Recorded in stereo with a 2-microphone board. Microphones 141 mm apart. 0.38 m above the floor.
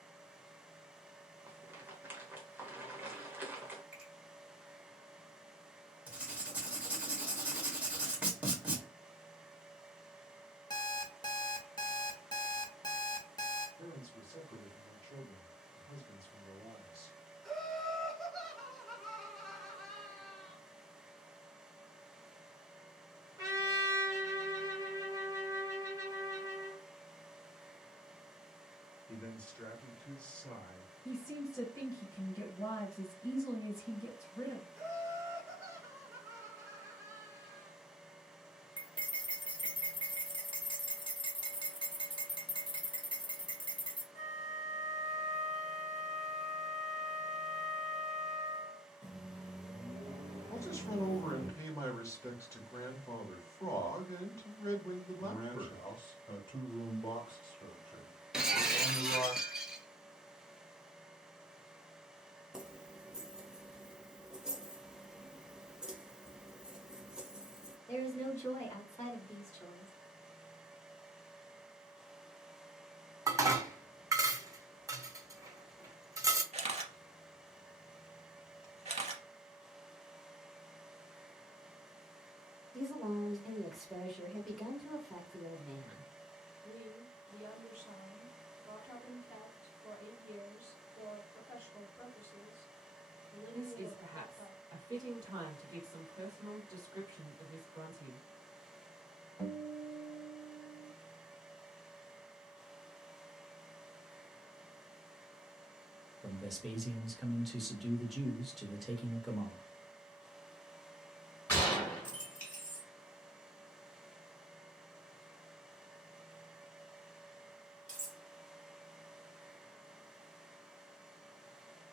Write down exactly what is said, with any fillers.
Parents were separated from their children, and husbands from their wives. He then strapped him to his side. He seems to think he can get wives as easily as he gets rid of them. I'll just run over and pay my respects to Grandfather Frog and to Redwing the Blackbird. Ranch house, a two-room box structure. On the rock. There is no joy outside of these joys. These alarms and the exposure have begun to affect the old man. We, the undersigned, brought up in fact for eight years for professional purposes. This is perhaps a fitting time to give some personal description of Miss Bronte. From Vespasian's coming to subdue the Jews to the taking of Gomorrah.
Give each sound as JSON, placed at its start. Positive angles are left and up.
{"t": 1.5, "sound": "a rattle", "side_deg": -15, "distance_m": 0.8}
{"t": 3.9, "sound": "a finger snap", "side_deg": -5, "distance_m": 1.6}
{"t": 6.1, "sound": "writing", "side_deg": -10, "distance_m": 1.3}
{"t": 10.7, "sound": "an alarm clock", "side_deg": 30, "distance_m": 0.7}
{"t": 13.8, "sound": "a man speaking", "side_deg": -25, "distance_m": 1.3}
{"t": 17.4, "sound": "laughter", "side_deg": 5, "distance_m": 1.0}
{"t": 23.4, "sound": "a trumpet", "side_deg": -25, "distance_m": 1.1}
{"t": 29.1, "sound": "a man speaking", "side_deg": 10, "distance_m": 1.0}
{"t": 31.1, "sound": "a woman speaking", "side_deg": 25, "distance_m": 1.2}
{"t": 34.8, "sound": "laughter", "side_deg": -20, "distance_m": 1.0}
{"t": 38.8, "sound": "cutlery clinking", "side_deg": 35, "distance_m": 0.6}
{"t": 44.1, "sound": "a flute", "side_deg": 60, "distance_m": 0.6}
{"t": 49.0, "sound": "a microwave", "side_deg": -35, "distance_m": 1.3}
{"t": 50.5, "sound": "a man speaking", "side_deg": 20, "distance_m": 1.1}
{"t": 55.2, "sound": "a man speaking", "side_deg": 35, "distance_m": 1.3}
{"t": 58.3, "sound": "breaking glass", "side_deg": -5, "distance_m": 0.5}
{"t": 62.5, "sound": "keys jangling", "side_deg": -5, "distance_m": 0.6}
{"t": 67.9, "sound": "a woman speaking", "side_deg": 20, "distance_m": 0.8}
{"t": 73.3, "sound": "dishes clattering", "side_deg": -20, "distance_m": 0.6}
{"t": 76.5, "sound": "a camera shutter", "side_deg": -50, "distance_m": 0.7}
{"t": 82.7, "sound": "a woman speaking", "side_deg": 0, "distance_m": 0.9}
{"t": 86.6, "sound": "a woman speaking", "side_deg": -5, "distance_m": 1.2}
{"t": 93.5, "sound": "a woman speaking", "side_deg": -25, "distance_m": 1.4}
{"t": 99.4, "sound": "a guitar", "side_deg": 10, "distance_m": 1.1}
{"t": 106.2, "sound": "a man speaking", "side_deg": 0, "distance_m": 0.8}
{"t": 111.5, "sound": "a gunshot", "side_deg": 15, "distance_m": 1.4}
{"t": 117.9, "sound": "cutlery clinking", "side_deg": -70, "distance_m": 1.3}